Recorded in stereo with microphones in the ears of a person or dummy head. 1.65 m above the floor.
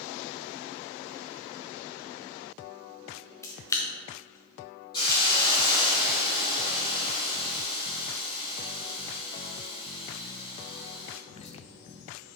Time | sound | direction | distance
3.4 | a camera shutter | 20° left (ahead or behind) | 0.9 m
4.9 | a hiss | 30° left (ahead or behind) | 2.5 m
11.3 | whispering | 35° left (ahead or behind) | 0.6 m